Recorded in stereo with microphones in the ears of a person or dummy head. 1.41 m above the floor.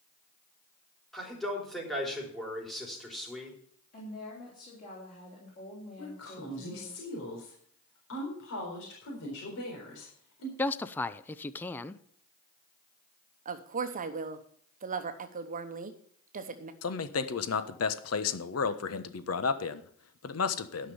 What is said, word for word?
I don't think I should worry, Sister Sweet. And there met Sir Galahad an old We're man called clumsy seals, unpolished provincial bears. And justify it if you can. Of course I will, the lover echoed warmly. Does it matter? Some may think it was not the best place in the world for him to be brought up in, but it must have been.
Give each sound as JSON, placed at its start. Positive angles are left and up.
{"t": 1.1, "sound": "a man speaking", "side_deg": 0, "distance_m": 3.5}
{"t": 3.9, "sound": "a woman speaking", "side_deg": 45, "distance_m": 3.5}
{"t": 6.0, "sound": "a woman speaking", "side_deg": 85, "distance_m": 4.0}
{"t": 10.6, "sound": "a man speaking", "side_deg": 10, "distance_m": 0.5}
{"t": 13.4, "sound": "a woman speaking", "side_deg": -40, "distance_m": 0.8}
{"t": 16.8, "sound": "a man speaking", "side_deg": 75, "distance_m": 1.1}